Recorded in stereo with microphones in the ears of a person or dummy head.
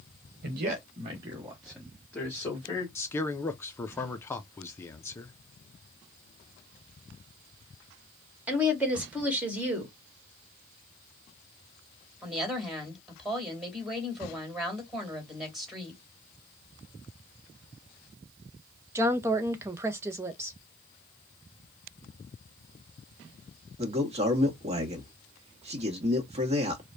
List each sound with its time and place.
0.4 s a man speaking: 55° right (ahead or behind), 1.2 m; by 2.9 s 20° left (ahead or behind), 2.5 m
3.0 s a man speaking: 15° left (ahead or behind), 0.6 m
8.5 s a woman speaking: 10° right (ahead or behind), 1.9 m
12.2 s a woman speaking: centre (ahead or behind), 2.5 m
18.9 s a woman speaking: 15° right (ahead or behind), 0.7 m
23.8 s a man speaking: 35° right (ahead or behind), 1.4 m